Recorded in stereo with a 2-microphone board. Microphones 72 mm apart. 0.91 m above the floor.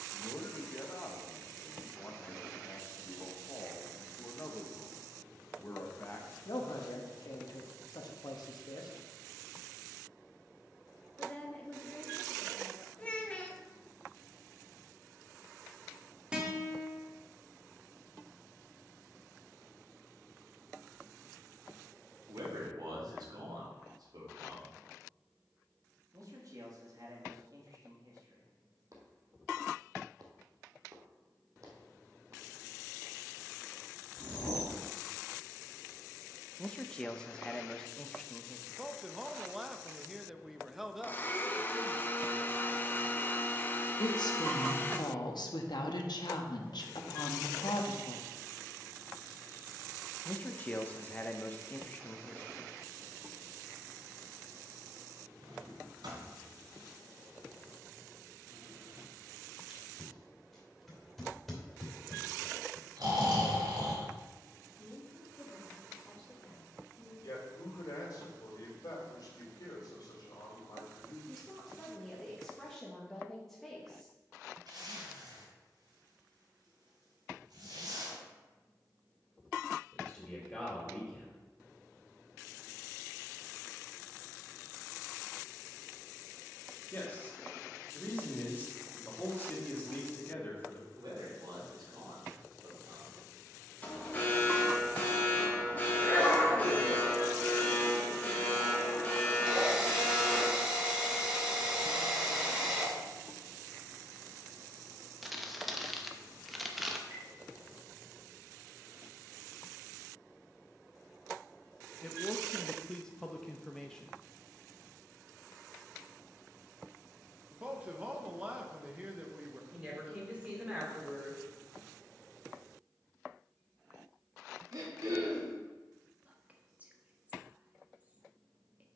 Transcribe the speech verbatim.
In order to get out, one person has to be hauled to another room where our backs. No husband came to such a place as this. But then it was very difficult. Whoever it was is gone, spoke Tom. Mister Childs has had a most interesting history. Mister Childs has had a most interesting history. Folks at home will laugh when they hear that we were held up. Blitzball falls without a challenge upon the prodigal. Mister Childs has had a most interesting history. The infant Gawain touched the ground. Yet who could answer for the effect which the appearance of such an army might produce? He stopped suddenly at the expression on Belvane's face. It was to be a gala weekend. Yes. The reason is that the whole city is leagued together for the... Whoever it was is gone, spoke Tom. It works and depletes public information. Folks at home will laugh when they hear that we were... He never came to see them afterward.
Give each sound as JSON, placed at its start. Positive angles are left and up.
{"t": 0.1, "sound": "a man speaking", "side_deg": 30, "distance_m": 1.0}
{"t": 6.5, "sound": "a man speaking", "side_deg": 65, "distance_m": 1.2}
{"t": 11.2, "sound": "a woman speaking", "side_deg": 20, "distance_m": 1.2}
{"t": 13.0, "sound": "a child speaking", "side_deg": 20, "distance_m": 1.0}
{"t": 16.3, "sound": "a guitar", "side_deg": -15, "distance_m": 1.6}
{"t": 22.3, "sound": "a man speaking", "side_deg": -70, "distance_m": 2.0}
{"t": 26.1, "sound": "a man speaking", "side_deg": -55, "distance_m": 1.7}
{"t": 28.9, "sound": "footsteps", "side_deg": -45, "distance_m": 1.7}
{"t": 34.2, "sound": "a whoosh", "side_deg": 10, "distance_m": 3.0}
{"t": 36.6, "sound": "a man speaking", "side_deg": 10, "distance_m": 0.5}
{"t": 38.7, "sound": "a man speaking", "side_deg": -5, "distance_m": 0.5}
{"t": 41.0, "sound": "a blender", "side_deg": 25, "distance_m": 0.5}
{"t": 44.0, "sound": "a woman speaking", "side_deg": 75, "distance_m": 1.0}
{"t": 50.2, "sound": "a man speaking", "side_deg": 20, "distance_m": 0.7}
{"t": 55.4, "sound": "a drawer", "side_deg": -80, "distance_m": 3.0}
{"t": 59.7, "sound": "tape being pulled", "side_deg": 0, "distance_m": 2.5}
{"t": 63.0, "sound": "snoring", "side_deg": -70, "distance_m": 2.5}
{"t": 64.8, "sound": "a woman speaking", "side_deg": 15, "distance_m": 2.0}
{"t": 67.2, "sound": "a man speaking", "side_deg": 65, "distance_m": 2.5}
{"t": 71.3, "sound": "a woman speaking", "side_deg": 5, "distance_m": 1.2}
{"t": 74.7, "sound": "a zipper", "side_deg": -75, "distance_m": 3.5}
{"t": 79.9, "sound": "a man speaking", "side_deg": 15, "distance_m": 3.0}
{"t": 86.9, "sound": "a man speaking", "side_deg": 25, "distance_m": 1.9}
{"t": 91.0, "sound": "a man speaking", "side_deg": -75, "distance_m": 3.0}
{"t": 93.8, "sound": "an alarm", "side_deg": 20, "distance_m": 1.4}
{"t": 99.4, "sound": "a drill", "side_deg": -15, "distance_m": 1.5}
{"t": 105.2, "sound": "crumpling", "side_deg": 0, "distance_m": 0.8}
{"t": 107.1, "sound": "tapping", "side_deg": -40, "distance_m": 2.0}
{"t": 112.0, "sound": "a man speaking", "side_deg": 10, "distance_m": 0.6}
{"t": 117.5, "sound": "a man speaking", "side_deg": -20, "distance_m": 0.9}
{"t": 119.7, "sound": "a woman speaking", "side_deg": -15, "distance_m": 2.5}
{"t": 124.7, "sound": "throat clearing", "side_deg": -55, "distance_m": 1.9}
{"t": 126.2, "sound": "whispering", "side_deg": -20, "distance_m": 1.0}